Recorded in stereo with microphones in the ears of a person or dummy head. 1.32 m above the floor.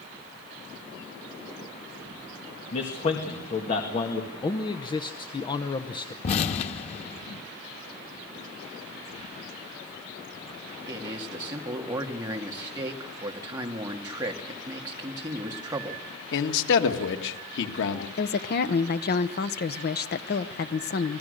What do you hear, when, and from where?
2.7 s a man speaking: 35° left (ahead or behind), 2 m
4.4 s a man speaking: 20° left (ahead or behind), 0.8 m
6.2 s an explosion: 35° left (ahead or behind), 1.1 m
10.9 s a man speaking: 20° right (ahead or behind), 1.9 m
16.3 s a man speaking: 70° left (ahead or behind), 1.6 m
18.2 s a woman speaking: 45° left (ahead or behind), 0.9 m